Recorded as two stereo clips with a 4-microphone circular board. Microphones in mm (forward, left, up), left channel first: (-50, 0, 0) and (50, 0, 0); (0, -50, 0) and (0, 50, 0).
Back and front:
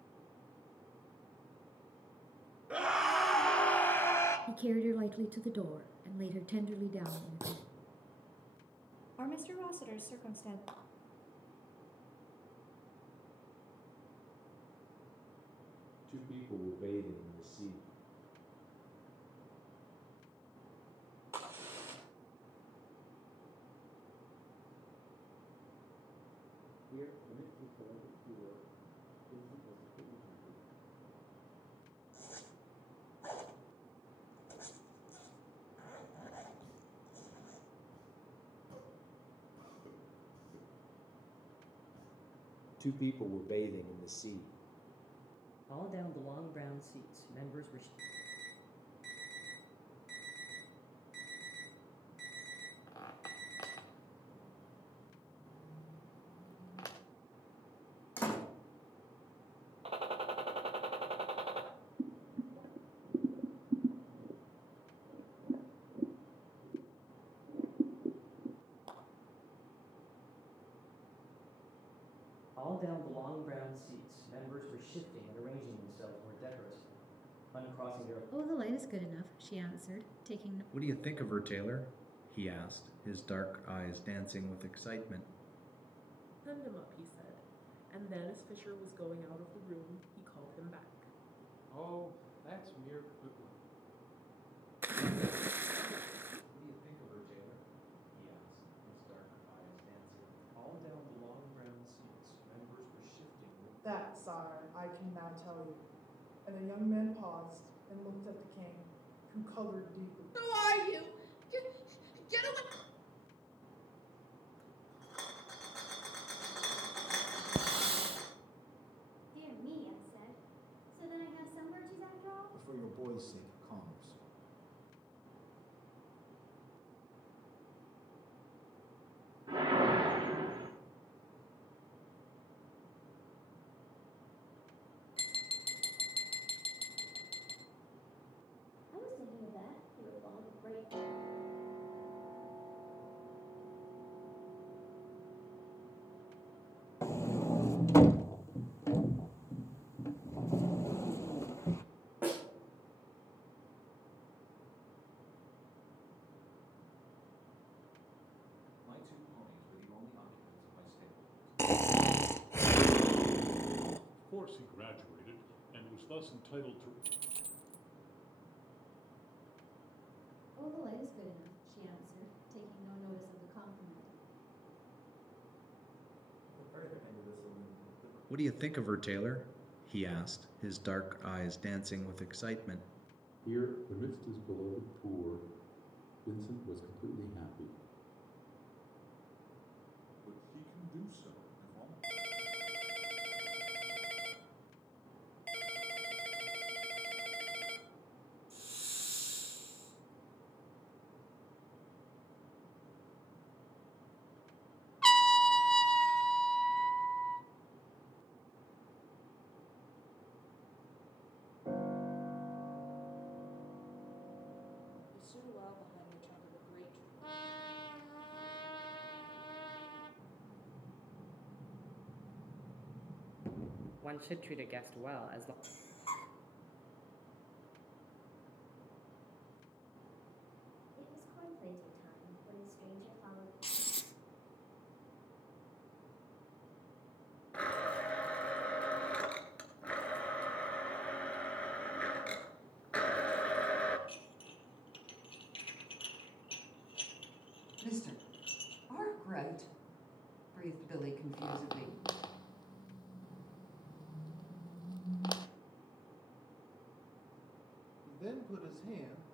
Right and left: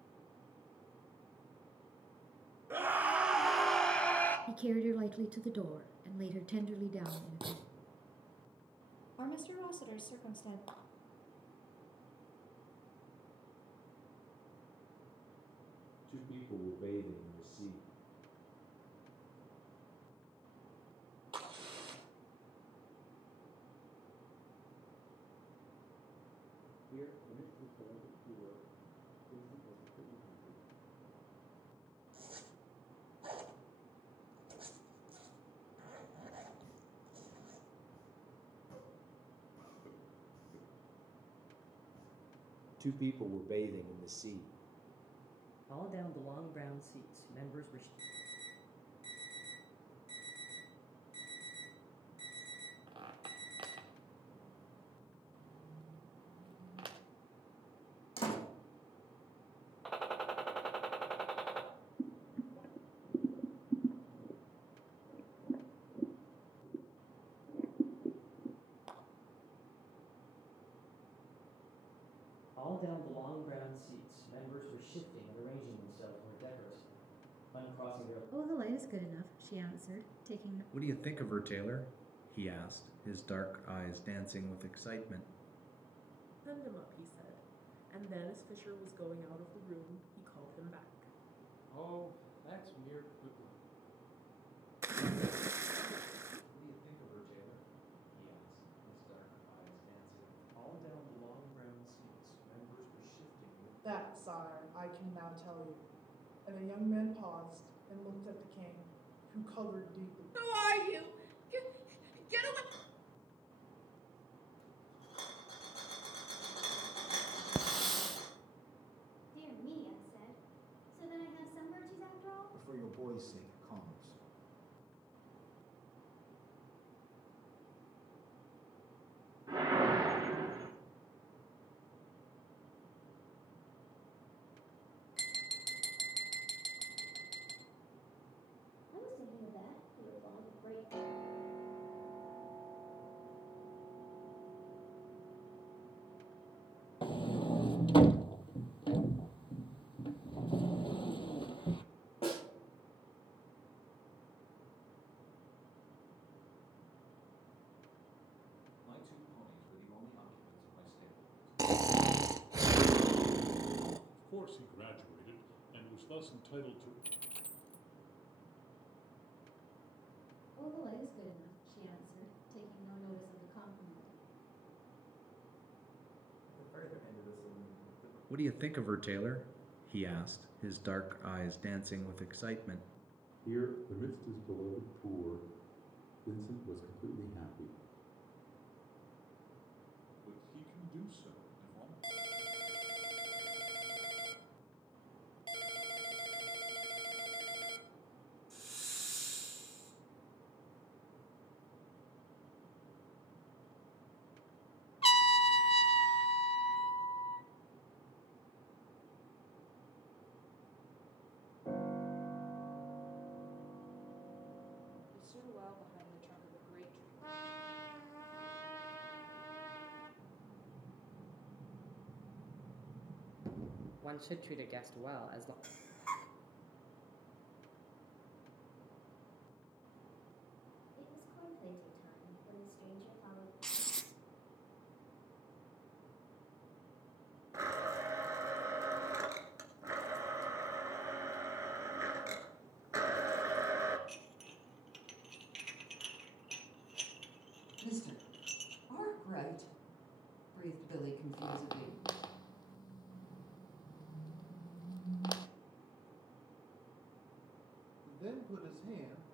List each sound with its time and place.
2.7 s a scream: 60° left, 1.1 m; by 4.4 s 145° right, 1.2 m
4.5 s a woman speaking: 35° left, 1.1 m
7.0 s writing: 60° left, 2 m
9.2 s a woman speaking: 110° right, 2 m
10.7 s a clap: 80° right, 1.9 m
16.1 s a man speaking: 80° right, 3.5 m
21.3 s a crack: 60° left, 4 m
26.9 s a man speaking: 35° right, 5.5 m
32.1 s a zipper: 115° left, 3 m
36.6 s a pop: 40° right, 6 m
42.8 s a man speaking: 135° left, 2 m
45.7 s a man speaking: 140° right, 1.4 m
48.0 s an alarm: 85° right, 8.5 m
52.9 s a squeak: 130° left, 1.5 m
58.2 s a door slam: 105° right, 4 m
59.9 s a gunshot: straight ahead, 2.5 m
62.0 s boiling: 15° right, 0.8 m
68.9 s a clap: 10° left, 2.0 m
72.6 s a man speaking: 90° right, 4.5 m
78.3 s a woman speaking: 90° left, 1.4 m
80.7 s a man speaking: 130° right, 1.5 m
86.5 s a woman speaking: 55° left, 1.5 m
91.7 s a man speaking: 100° right, 4 m
94.8 s a splash: 50° left, 0.5 m
96.5 s a man speaking: 70° right, 7 m
100.5 s a man speaking: 45° right, 5.5 m
103.8 s a woman speaking: 60° left, 4.5 m
110.3 s a shout: 145° left, 1.8 m
112.7 s a rattle: 90° right, 6.5 m
117.5 s a hiss: straight ahead, 0.7 m
119.3 s a woman speaking: 35° right, 7.5 m
122.5 s a man speaking: 40° left, 4.5 m
129.5 s a whoosh: 40° left, 5.5 m
135.2 s tapping: 175° right, 2.5 m
138.9 s a woman speaking: 105° right, 5 m
140.9 s a piano: 35° right, 8 m
147.0 s a sliding door: 120° right, 0.5 m
152.2 s a snare drum: 70° right, 6.5 m
158.8 s a man speaking: 55° right, 7.5 m
161.6 s snoring: 125° left, 0.7 m
164.1 s a man speaking: 100° right, 2.5 m
167.0 s a dropped coin: 15° right, 0.6 m
170.6 s a woman speaking: 50° right, 5.5 m
176.5 s a man speaking: 35° right, 8 m
178.3 s a man speaking: 95° left, 1.1 m
183.4 s a man speaking: 145° right, 3.5 m
190.2 s a man speaking: 60° left, 3.5 m
192.0 s a ringtone: 105° right, 0.9 m
198.5 s a hiss: 5° right, 5 m
205.0 s a trumpet: 95° right, 0.6 m
211.7 s a piano: 45° right, 6.5 m
215.1 s a woman speaking: 165° left, 3.5 m
217.2 s a trumpet: 145° right, 1.8 m
220.2 s an explosion: 125° left, 1.7 m
224.0 s a man speaking: 65° left, 1.5 m
225.6 s breathing: 170° right, 1.5 m
231.0 s a woman speaking: 60° right, 6.5 m
233.6 s writing: 175° right, 1.3 m
237.5 s a blender: 115° left, 1.8 m
244.1 s dishes clattering: 175° left, 2 m
247.8 s a woman speaking: 100° right, 7 m
251.3 s a squeak: 135° right, 0.6 m
258.1 s a man speaking: 85° left, 3 m